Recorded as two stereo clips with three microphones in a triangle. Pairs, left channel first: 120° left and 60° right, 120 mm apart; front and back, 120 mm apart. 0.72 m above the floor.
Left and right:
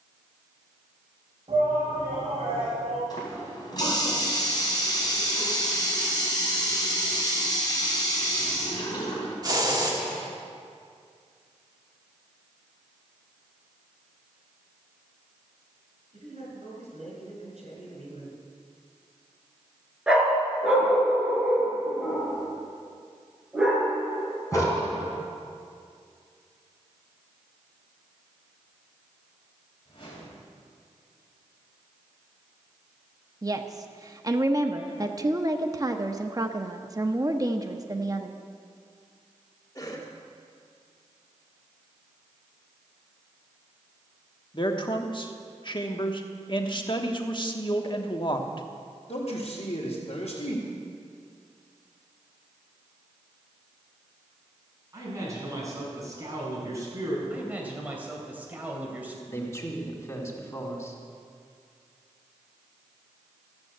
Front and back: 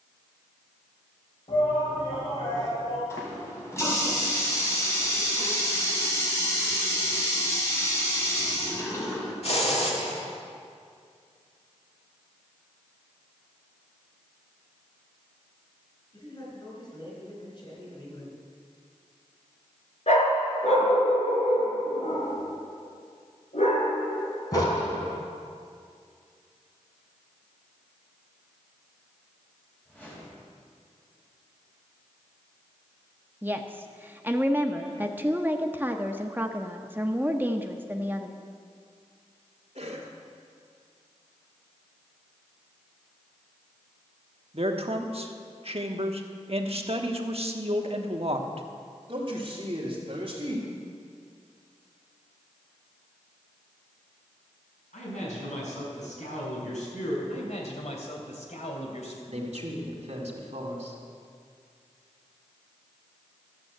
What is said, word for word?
Eating that milk is like eating a cherry regularly. Yes, and remember that two legged tigers and crocodiles are more dangerous than the other. Their trunks, chambers, and studies were sealed and locked. They retreated with firm fours.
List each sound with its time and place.
1.5 s a shout: 20° right, 3.5 m; by 3.0 s 45° right, 3.5 m
3.1 s a running tap: 65° left, 4 m
9.4 s a hiss: 10° right, 2.0 m
16.1 s a man speaking: 45° right, 4.5 m
20.1 s a dog barking: 20° left, 3 m
24.5 s a crack: 60° left, 4.5 m
29.9 s a whoosh: 75° left, 4.5 m
33.4 s a woman speaking: 110° right, 0.8 m
39.8 s a cough: 175° left, 2.0 m
44.5 s a man speaking: 160° left, 1.2 m
49.1 s a man speaking: 140° left, 2 m
54.9 s a man speaking: straight ahead, 5.5 m
57.3 s a man speaking: 15° left, 3 m
59.3 s a man speaking: 175° right, 2 m